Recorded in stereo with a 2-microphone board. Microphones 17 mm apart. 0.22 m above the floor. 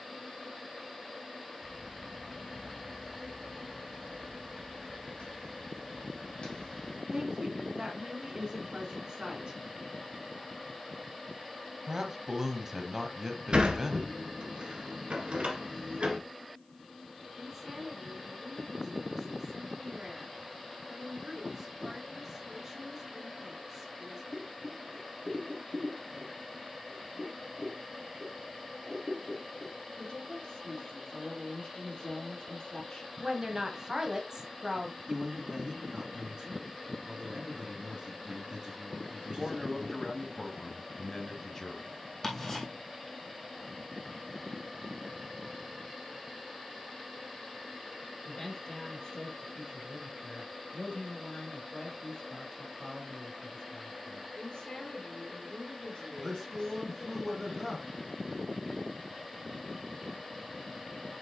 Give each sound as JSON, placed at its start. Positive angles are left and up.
{"t": 1.6, "sound": "footsteps", "side_deg": 60, "distance_m": 0.8}
{"t": 7.1, "sound": "a woman speaking", "side_deg": -50, "distance_m": 2.5}
{"t": 11.9, "sound": "a man speaking", "side_deg": -20, "distance_m": 1.1}
{"t": 13.5, "sound": "a sliding door", "side_deg": -65, "distance_m": 1.6}
{"t": 17.4, "sound": "a woman speaking", "side_deg": -15, "distance_m": 2.5}
{"t": 24.3, "sound": "boiling", "side_deg": 30, "distance_m": 1.8}
{"t": 30.0, "sound": "a woman speaking", "side_deg": 65, "distance_m": 3.5}
{"t": 33.2, "sound": "a woman speaking", "side_deg": -30, "distance_m": 1.4}
{"t": 35.1, "sound": "a man speaking", "side_deg": -40, "distance_m": 3.5}
{"t": 39.4, "sound": "a man speaking", "side_deg": 25, "distance_m": 1.1}
{"t": 42.2, "sound": "ticking", "side_deg": 25, "distance_m": 3.0}
{"t": 48.2, "sound": "a man speaking", "side_deg": 40, "distance_m": 2.5}
{"t": 54.4, "sound": "a woman speaking", "side_deg": 60, "distance_m": 3.5}
{"t": 56.2, "sound": "a man speaking", "side_deg": 10, "distance_m": 1.7}